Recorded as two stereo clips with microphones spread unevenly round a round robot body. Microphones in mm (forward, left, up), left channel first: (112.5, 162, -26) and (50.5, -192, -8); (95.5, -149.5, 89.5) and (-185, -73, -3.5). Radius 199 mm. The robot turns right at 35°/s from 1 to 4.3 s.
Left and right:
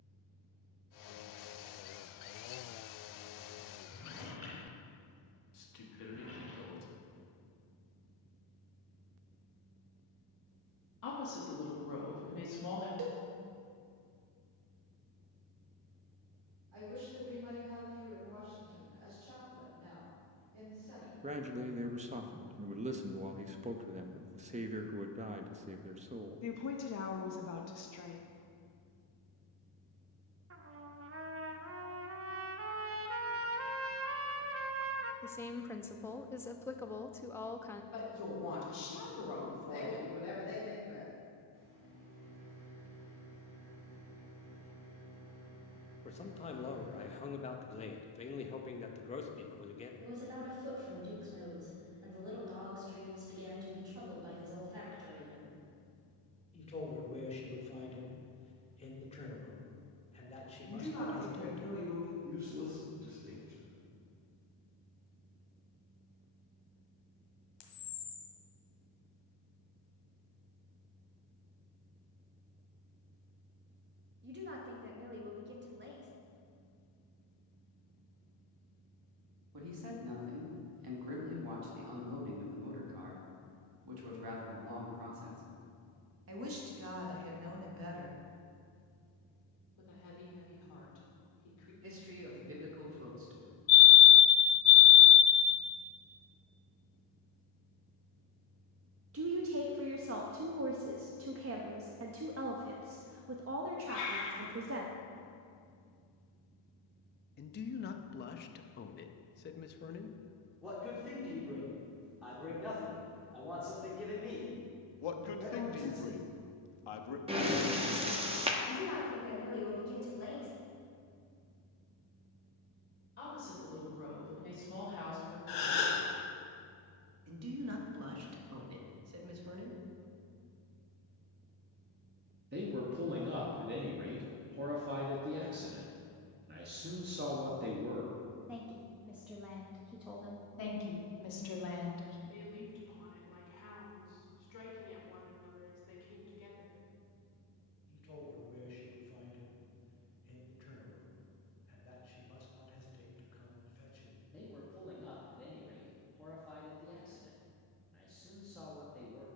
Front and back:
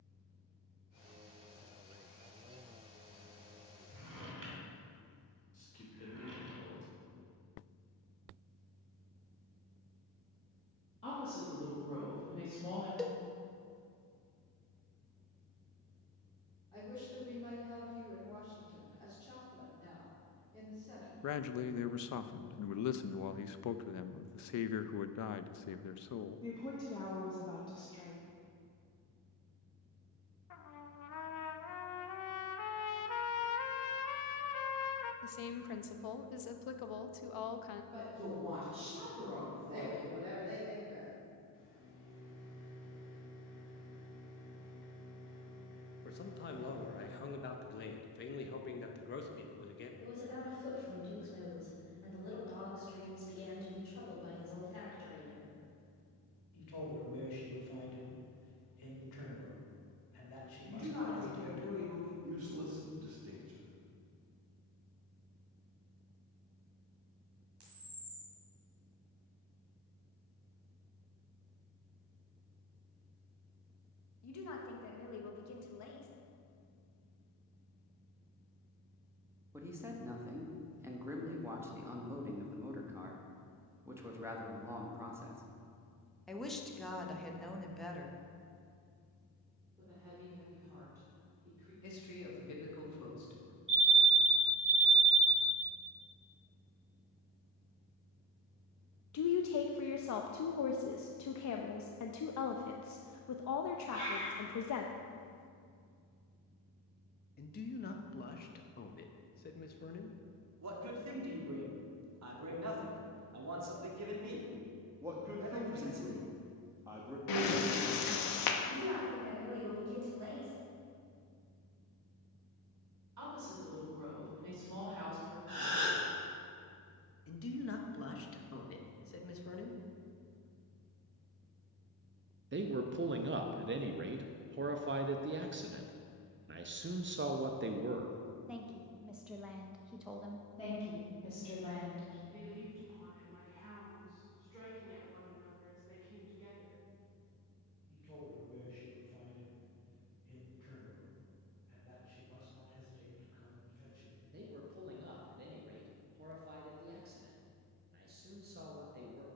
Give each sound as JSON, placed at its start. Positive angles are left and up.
{"t": 3.9, "sound": "a drawer", "azimuth_deg": 165, "distance_m": 3.0}
{"t": 5.5, "sound": "a man speaking", "azimuth_deg": 60, "distance_m": 1.7}
{"t": 11.0, "sound": "a woman speaking", "azimuth_deg": 70, "distance_m": 1.5}
{"t": 13.0, "sound": "a cowbell", "azimuth_deg": -120, "distance_m": 1.1}
{"t": 16.7, "sound": "a woman speaking", "azimuth_deg": -95, "distance_m": 2.5}
{"t": 21.2, "sound": "a man speaking", "azimuth_deg": -35, "distance_m": 0.5}
{"t": 26.4, "sound": "a woman speaking", "azimuth_deg": 75, "distance_m": 0.6}
{"t": 30.5, "sound": "a trumpet", "azimuth_deg": -45, "distance_m": 0.6}
{"t": 35.2, "sound": "a woman speaking", "azimuth_deg": 0, "distance_m": 0.6}
{"t": 37.9, "sound": "a woman speaking", "azimuth_deg": 100, "distance_m": 2.5}
{"t": 39.7, "sound": "a man speaking", "azimuth_deg": 135, "distance_m": 2.5}
{"t": 41.5, "sound": "a microwave", "azimuth_deg": -65, "distance_m": 2.0}
{"t": 46.0, "sound": "a man speaking", "azimuth_deg": 40, "distance_m": 0.6}
{"t": 50.0, "sound": "a woman speaking", "azimuth_deg": -50, "distance_m": 3.5}
{"t": 56.5, "sound": "a man speaking", "azimuth_deg": 10, "distance_m": 2.0}
{"t": 60.6, "sound": "a woman speaking", "azimuth_deg": 125, "distance_m": 3.5}
{"t": 62.2, "sound": "a man speaking", "azimuth_deg": -170, "distance_m": 1.4}
{"t": 67.6, "sound": "a camera shutter", "azimuth_deg": 105, "distance_m": 1.6}
{"t": 74.2, "sound": "a woman speaking", "azimuth_deg": -45, "distance_m": 1.3}
{"t": 79.5, "sound": "a man speaking", "azimuth_deg": -125, "distance_m": 1.5}
{"t": 86.3, "sound": "a woman speaking", "azimuth_deg": -130, "distance_m": 1.1}
{"t": 89.8, "sound": "a woman speaking", "azimuth_deg": 90, "distance_m": 2.0}
{"t": 91.8, "sound": "a man speaking", "azimuth_deg": -45, "distance_m": 2.0}
{"t": 93.7, "sound": "a fire alarm", "azimuth_deg": 105, "distance_m": 3.5}
{"t": 99.1, "sound": "a woman speaking", "azimuth_deg": -50, "distance_m": 0.7}
{"t": 103.9, "sound": "a cat meowing", "azimuth_deg": 80, "distance_m": 3.5}
{"t": 107.4, "sound": "a man speaking", "azimuth_deg": 50, "distance_m": 0.5}
{"t": 110.6, "sound": "a man speaking", "azimuth_deg": 170, "distance_m": 1.8}
{"t": 115.0, "sound": "a man speaking", "azimuth_deg": 90, "distance_m": 0.8}
{"t": 117.3, "sound": "breathing", "azimuth_deg": -25, "distance_m": 1.0}
{"t": 118.6, "sound": "a woman speaking", "azimuth_deg": 130, "distance_m": 3.5}
{"t": 123.2, "sound": "a woman speaking", "azimuth_deg": 145, "distance_m": 3.5}
{"t": 125.5, "sound": "a gasp", "azimuth_deg": 95, "distance_m": 2.5}
{"t": 127.3, "sound": "a man speaking", "azimuth_deg": -65, "distance_m": 1.3}
{"t": 132.5, "sound": "a man speaking", "azimuth_deg": -165, "distance_m": 0.6}
{"t": 138.5, "sound": "a woman speaking", "azimuth_deg": 170, "distance_m": 0.8}
{"t": 140.6, "sound": "a woman speaking", "azimuth_deg": 65, "distance_m": 2.0}
{"t": 142.3, "sound": "a woman speaking", "azimuth_deg": 70, "distance_m": 2.5}
{"t": 147.9, "sound": "a man speaking", "azimuth_deg": 70, "distance_m": 3.0}
{"t": 154.3, "sound": "a man speaking", "azimuth_deg": 165, "distance_m": 1.0}